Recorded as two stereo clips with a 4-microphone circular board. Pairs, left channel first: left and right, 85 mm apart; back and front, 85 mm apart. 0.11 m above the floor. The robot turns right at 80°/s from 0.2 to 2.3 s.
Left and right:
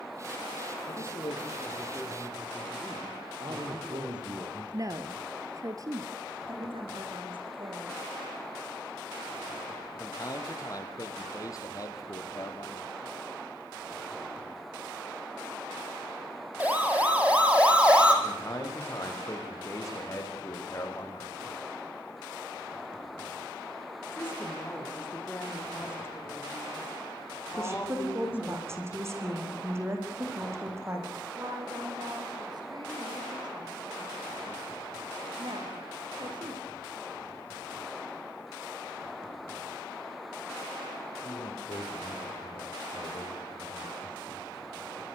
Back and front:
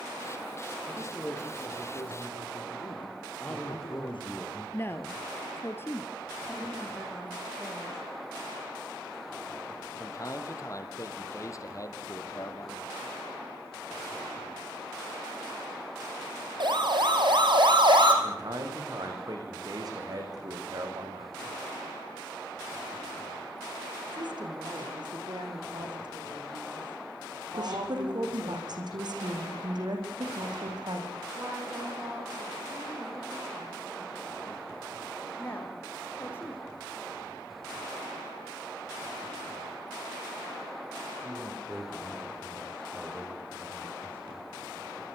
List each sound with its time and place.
0.9 s a man speaking: 80° left, 6 m; by 4.4 s 165° right, 6 m
3.4 s a man speaking: 105° right, 4.5 m
4.7 s a woman speaking: 125° right, 1.7 m
6.5 s a woman speaking: 80° right, 8.5 m
10.0 s a man speaking: 135° left, 3.5 m
16.6 s a siren: 20° right, 4.5 m; by 18.1 s 15° right, 6 m
18.2 s a man speaking: 40° left, 7 m
24.1 s a woman speaking: 25° left, 7 m
27.6 s a woman speaking: 30° right, 7.5 m
31.3 s a woman speaking: 55° right, 7 m
35.4 s a woman speaking: 115° right, 7 m
41.2 s a man speaking: 70° left, 9.5 m